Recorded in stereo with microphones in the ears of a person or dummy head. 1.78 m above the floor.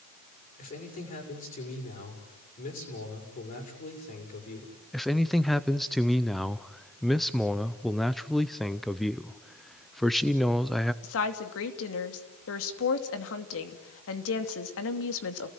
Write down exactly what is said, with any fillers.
If anything happens to me now, Miss Mora will naturally think of you. If anything happens to me now, Miss Mora will naturally think of you, for she knows I have. Besides the great dinners, there are sports and hunting, and dances and amusements of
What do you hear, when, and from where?
0.6 s a man speaking: 45° left (ahead or behind), 6.5 m
4.9 s a man speaking: 5° left (ahead or behind), 0.6 m
11.0 s a woman speaking: 75° left (ahead or behind), 2.5 m